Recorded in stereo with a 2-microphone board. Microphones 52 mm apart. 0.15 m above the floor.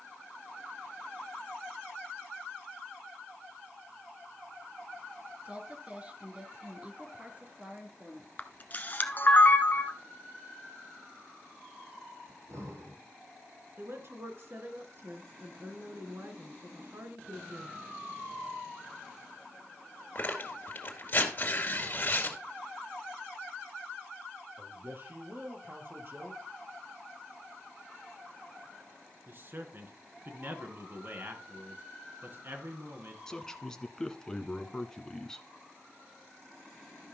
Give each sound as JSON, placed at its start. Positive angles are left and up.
{"t": 5.5, "sound": "a woman speaking", "side_deg": -25, "distance_m": 2.5}
{"t": 8.4, "sound": "a camera shutter", "side_deg": 35, "distance_m": 1.0}
{"t": 12.3, "sound": "breathing", "side_deg": -75, "distance_m": 8.0}
{"t": 13.8, "sound": "a woman speaking", "side_deg": -50, "distance_m": 2.0}
{"t": 20.1, "sound": "tearing paper", "side_deg": 40, "distance_m": 2.0}
{"t": 24.6, "sound": "a man speaking", "side_deg": -45, "distance_m": 3.5}
{"t": 29.3, "sound": "a man speaking", "side_deg": -45, "distance_m": 2.0}
{"t": 33.3, "sound": "a man speaking", "side_deg": 15, "distance_m": 1.2}